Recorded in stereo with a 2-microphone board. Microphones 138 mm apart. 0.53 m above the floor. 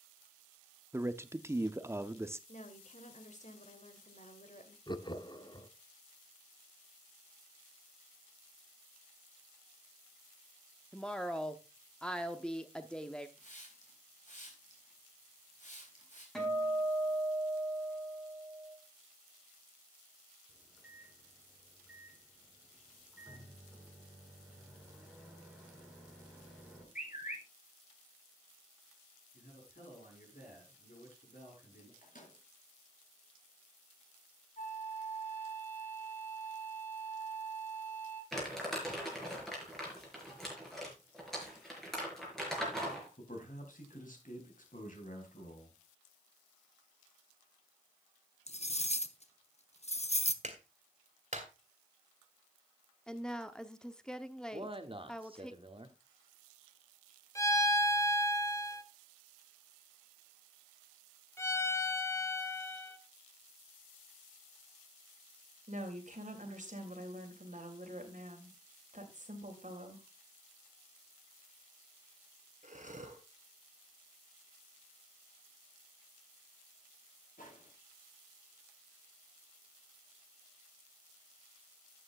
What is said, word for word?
The recitative of this. No, you cannot understand what I learned from that illiterate. Tomorrow, I'll be a day late. You have a pillow on your bed, under which the bell can be... But perhaps he could escape exposure after all. And now, as it is getting late, Why not, I will said take... the miller. No, you cannot understand what I learned from that illiterate man, that simple fellow.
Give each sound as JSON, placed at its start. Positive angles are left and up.
{"t": 0.9, "sound": "a man speaking", "side_deg": -20, "distance_m": 0.6}
{"t": 2.5, "sound": "a woman speaking", "side_deg": 60, "distance_m": 2.0}
{"t": 4.9, "sound": "laughter", "side_deg": 35, "distance_m": 0.8}
{"t": 10.9, "sound": "a woman speaking", "side_deg": 5, "distance_m": 0.7}
{"t": 13.4, "sound": "a hiss", "side_deg": 65, "distance_m": 4.0}
{"t": 16.4, "sound": "a guitar", "side_deg": 5, "distance_m": 4.5}
{"t": 20.5, "sound": "a microwave", "side_deg": -5, "distance_m": 5.5}
{"t": 26.9, "sound": "a bird", "side_deg": 80, "distance_m": 4.0}
{"t": 29.3, "sound": "a man speaking", "side_deg": 85, "distance_m": 9.0}
{"t": 32.0, "sound": "a microwave", "side_deg": 85, "distance_m": 5.5}
{"t": 34.6, "sound": "a flute", "side_deg": 65, "distance_m": 3.5}
{"t": 38.3, "sound": "crumpling", "side_deg": 5, "distance_m": 5.0}
{"t": 43.2, "sound": "a man speaking", "side_deg": 75, "distance_m": 4.0}
{"t": 48.5, "sound": "cutlery clinking", "side_deg": 55, "distance_m": 0.8}
{"t": 50.4, "sound": "a clap", "side_deg": -60, "distance_m": 2.5}
{"t": 53.1, "sound": "a woman speaking", "side_deg": 5, "distance_m": 0.7}
{"t": 54.5, "sound": "a man speaking", "side_deg": -40, "distance_m": 1.4}
{"t": 57.4, "sound": "a violin", "side_deg": 20, "distance_m": 1.6}
{"t": 61.4, "sound": "a violin", "side_deg": 20, "distance_m": 1.3}
{"t": 65.7, "sound": "a woman speaking", "side_deg": -65, "distance_m": 3.0}
{"t": 72.6, "sound": "breathing", "side_deg": -65, "distance_m": 2.5}
{"t": 77.4, "sound": "a gunshot", "side_deg": 85, "distance_m": 8.0}